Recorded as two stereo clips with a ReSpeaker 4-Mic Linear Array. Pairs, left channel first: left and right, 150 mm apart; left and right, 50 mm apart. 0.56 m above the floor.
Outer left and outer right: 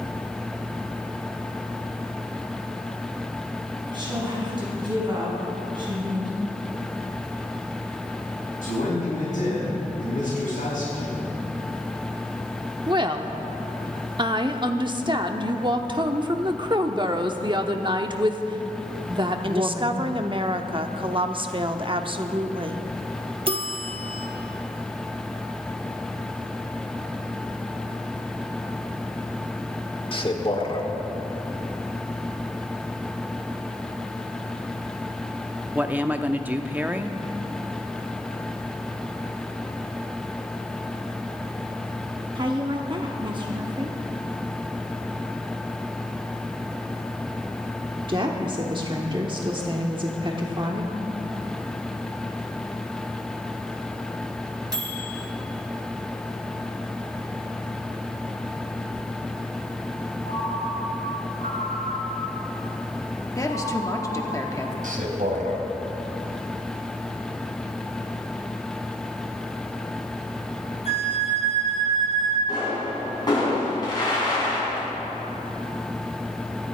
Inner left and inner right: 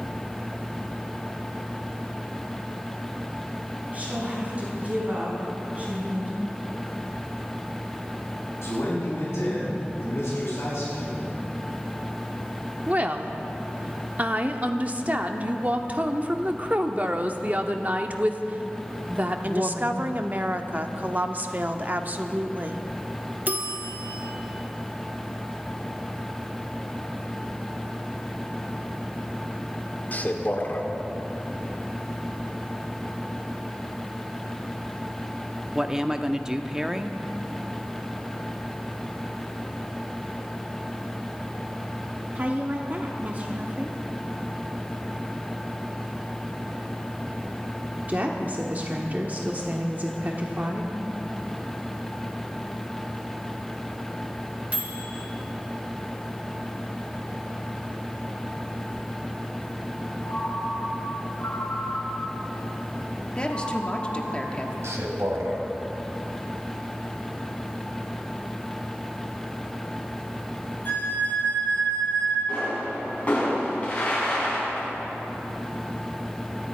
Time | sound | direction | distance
3.9 | a woman speaking | 30° right (ahead or behind) | 4.5 m
8.6 | a man speaking | 60° left (ahead or behind) | 4.5 m
12.9 | a woman speaking | 35° right (ahead or behind) | 0.8 m
19.4 | a woman speaking | 40° right (ahead or behind) | 0.7 m
23.5 | a bell | 40° right (ahead or behind) | 0.8 m
30.1 | a man speaking | 40° left (ahead or behind) | 1.4 m
35.8 | a woman speaking | 15° right (ahead or behind) | 0.6 m
42.4 | a woman speaking | 35° right (ahead or behind) | 0.9 m
48.1 | a woman speaking | 35° right (ahead or behind) | 1.1 m
54.7 | a microwave | 30° right (ahead or behind) | 2 m
60.2 | a ringtone | 70° left (ahead or behind) | 4.5 m
63.4 | a woman speaking | 25° left (ahead or behind) | 1.2 m
64.8 | a man speaking | 80° right | 2.5 m
70.8 | a flute | 45° left (ahead or behind) | 2.5 m
72.5 | a pop | 30° left (ahead or behind) | 5.5 m